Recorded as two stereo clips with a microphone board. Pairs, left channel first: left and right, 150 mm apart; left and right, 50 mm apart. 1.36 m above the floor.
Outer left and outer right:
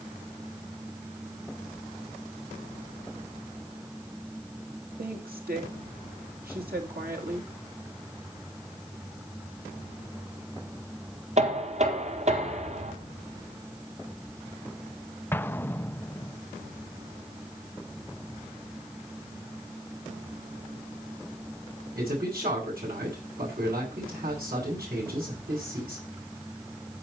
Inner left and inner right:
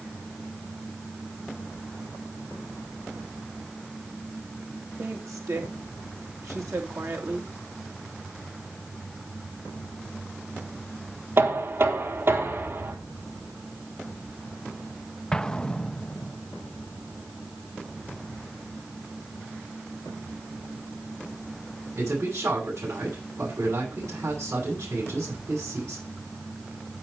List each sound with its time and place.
5.0 s a woman speaking: 85° right, 3 m
11.4 s knocking: 50° right (ahead or behind), 3.5 m
15.3 s an explosion: 15° left (ahead or behind), 0.5 m
21.9 s a man speaking: 85° right, 9.5 m